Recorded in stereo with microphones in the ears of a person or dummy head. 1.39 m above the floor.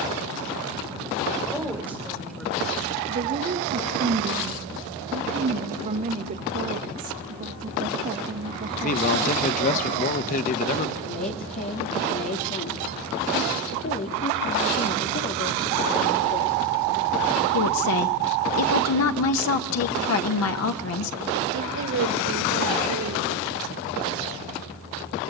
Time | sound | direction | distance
1.5 | a woman speaking | 15° left (ahead or behind) | 7.5 m
3.1 | a woman speaking | 25° right (ahead or behind) | 1.7 m
8.8 | a man speaking | 40° left (ahead or behind) | 1.0 m
11.0 | a woman speaking | 40° left (ahead or behind) | 3 m
17.5 | a woman speaking | 75° left (ahead or behind) | 1.4 m
21.5 | a woman speaking | 70° right (ahead or behind) | 2.0 m